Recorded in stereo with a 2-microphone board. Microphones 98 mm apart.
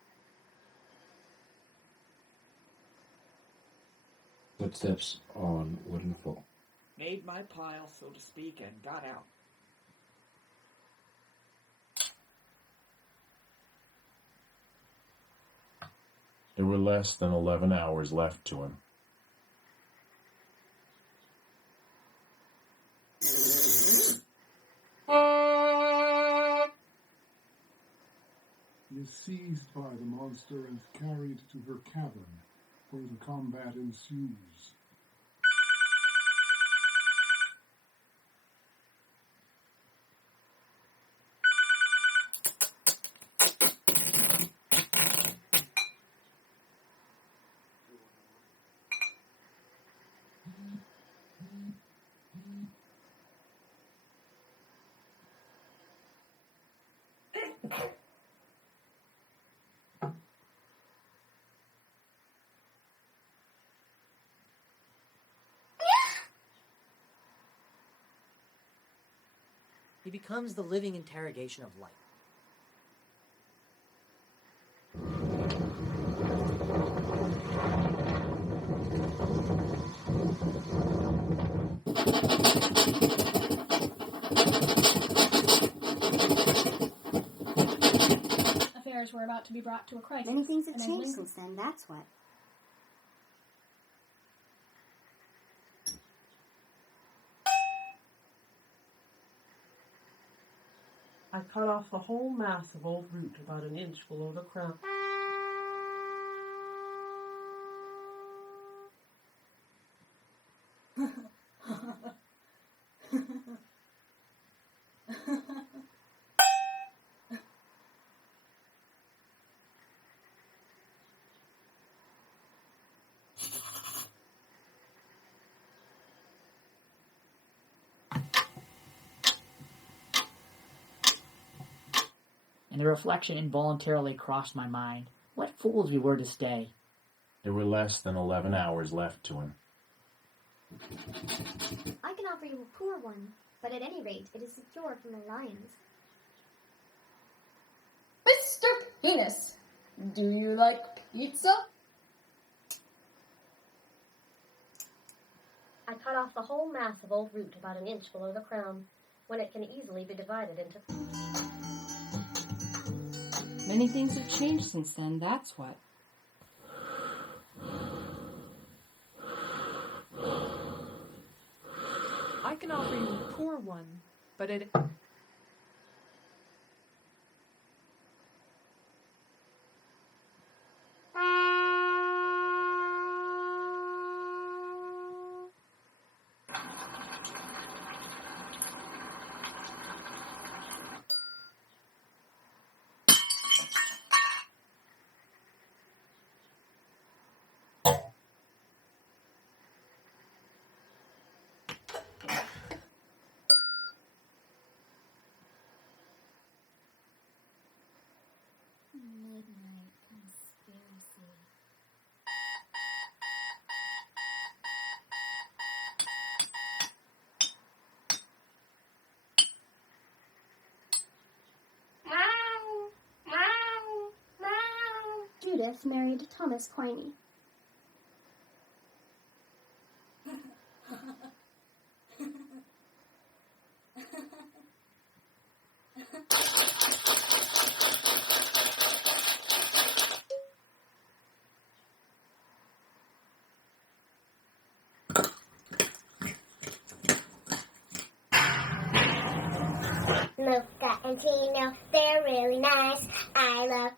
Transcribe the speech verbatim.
Footsteps on wooden floor. Made my pile, so to speak, and got out. There were less than eleven hours left to him. He is seized by the monster and carried to her cavern, where the combat ensues. He becomes the living interrogation of life. Affairs were about to be brought to a crisis. Many things have changed since then, that's what. I cut off the whole mass of old root about an inch below the crown. And the reflection involuntarily crossed my mind. What fools we were to stay. There were less than eleven hours left to him. I can offer you a poor one, but at any rate, it is secure from the lions. Mister Penis, do you like pizza? I cut off the whole mass of old root about an inch below the crown, when it can easily be divided into... Many things have changed since then, that's what. I can offer you a poor one, but it... Midnight conspiracy. Judith married Thomas Quiney. Luca and Tino, they're really nice. I love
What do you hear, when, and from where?
4.6 s footsteps: centre (ahead or behind), 1.6 m; by 6.4 s 25° right (ahead or behind), 1.5 m
7.0 s a woman speaking: 85° right, 0.8 m
12.0 s a camera shutter: 15° right (ahead or behind), 1.3 m
16.6 s a man speaking: 70° right (ahead or behind), 0.6 m
23.2 s a zipper: 35° left (ahead or behind), 1.1 m
25.1 s a violin: 60° right (ahead or behind), 0.9 m
28.9 s a man speaking: 70° right (ahead or behind), 1.5 m
35.4 s a phone ringing: 10° right (ahead or behind), 1.5 m
42.3 s tape being pulled: 20° left (ahead or behind), 0.6 m
45.8 s a clink: 20° right (ahead or behind), 0.9 m
50.4 s a phone buzzing: 55° right (ahead or behind), 0.9 m
57.3 s a sneeze: 75° right (ahead or behind), 0.6 m
60.0 s knocking: 15° right (ahead or behind), 1.4 m
65.8 s a gasp: 10° right (ahead or behind), 1.0 m
70.0 s a man speaking: centre (ahead or behind), 0.5 m
74.9 s snoring: 30° right (ahead or behind), 1.4 m
81.9 s breathing: 55° right (ahead or behind), 0.7 m
88.7 s a woman speaking: 60° right (ahead or behind), 0.9 m
90.2 s a woman speaking: 30° right (ahead or behind), 0.6 m
95.9 s a squeak: 20° right (ahead or behind), 0.9 m
97.5 s a bell: 5° left (ahead or behind), 1.3 m
101.3 s a woman speaking: 75° right (ahead or behind), 1.4 m
104.8 s a trumpet: 5° right (ahead or behind), 1.0 m
111.0 s laughter: 40° right (ahead or behind), 1.1 m
116.4 s a bell: 15° right (ahead or behind), 0.7 m
123.4 s writing: 80° left, 0.6 m
128.1 s ticking: 5° left (ahead or behind), 0.8 m
132.7 s a man speaking: 55° right (ahead or behind), 0.7 m
137.4 s a man speaking: 60° right (ahead or behind), 1.0 m
140.7 s breathing: 45° right (ahead or behind), 1.8 m
142.0 s a woman speaking: 35° right (ahead or behind), 1.1 m
148.3 s a shout: 40° left (ahead or behind), 0.5 m
152.7 s a crack: 35° left (ahead or behind), 0.5 m
155.9 s a woman speaking: 15° right (ahead or behind), 1.2 m
160.9 s a guitar: 35° right (ahead or behind), 1.7 m
163.7 s a woman speaking: 65° right (ahead or behind), 0.6 m
166.4 s breathing: 65° right (ahead or behind), 0.5 m
172.4 s a woman speaking: centre (ahead or behind), 0.6 m
174.7 s knocking: 50° left (ahead or behind), 0.5 m
181.1 s a trumpet: 10° left (ahead or behind), 1.2 m
186.5 s frying: 15° right (ahead or behind), 1.0 m
191.1 s a bell: 70° right (ahead or behind), 0.8 m
193.1 s dishes clattering: 45° right (ahead or behind), 0.9 m
197.8 s a clunk: 60° right (ahead or behind), 0.9 m
201.7 s a sneeze: 5° right (ahead or behind), 1.3 m
203.5 s a bell: 20° right (ahead or behind), 0.5 m
208.9 s whispering: 45° left (ahead or behind), 0.8 m
212.3 s an alarm clock: 10° left (ahead or behind), 0.9 m
216.0 s hammering: 10° right (ahead or behind), 1.6 m
222.0 s a cat meowing: 15° right (ahead or behind), 1.8 m
225.4 s a woman speaking: 40° right (ahead or behind), 0.7 m
230.2 s laughter: 60° right (ahead or behind), 1.2 m
236.3 s a rattle: 45° left (ahead or behind), 0.6 m
240.3 s a cowbell: 5° left (ahead or behind), 0.6 m
245.1 s chewing: 60° right (ahead or behind), 0.6 m
248.3 s running footsteps: centre (ahead or behind), 1.5 m; by 250.3 s 35° right (ahead or behind), 1.9 m
250.4 s singing: 20° left (ahead or behind), 0.8 m